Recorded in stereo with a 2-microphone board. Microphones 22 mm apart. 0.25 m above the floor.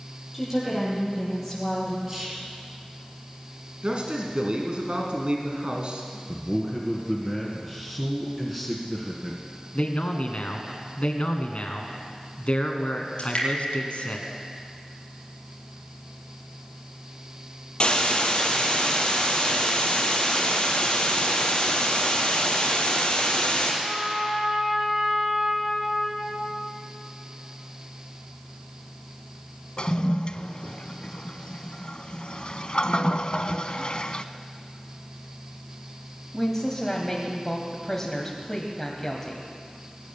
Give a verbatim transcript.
She took it uneasily and swallowed. Just as Billy was about to leave the house, the motive of the man was so insignificant. They know me now. They know me now. They're where I most did sit. We insisted on making both the prisoners plead not guilty.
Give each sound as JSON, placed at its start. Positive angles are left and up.
{"t": 0.3, "sound": "a woman speaking", "side_deg": -5, "distance_m": 8.0}
{"t": 2.1, "sound": "whispering", "side_deg": -30, "distance_m": 4.0}
{"t": 3.8, "sound": "a man speaking", "side_deg": -40, "distance_m": 2.0}
{"t": 6.3, "sound": "a man speaking", "side_deg": -10, "distance_m": 2.0}
{"t": 9.7, "sound": "a man speaking", "side_deg": 55, "distance_m": 2.0}
{"t": 13.2, "sound": "dripping", "side_deg": 45, "distance_m": 5.0}
{"t": 17.8, "sound": "a hiss", "side_deg": 35, "distance_m": 3.0}
{"t": 23.8, "sound": "a trumpet", "side_deg": -25, "distance_m": 3.5}
{"t": 29.8, "sound": "a toilet flushing", "side_deg": 40, "distance_m": 0.5}
{"t": 36.3, "sound": "a woman speaking", "side_deg": 15, "distance_m": 1.6}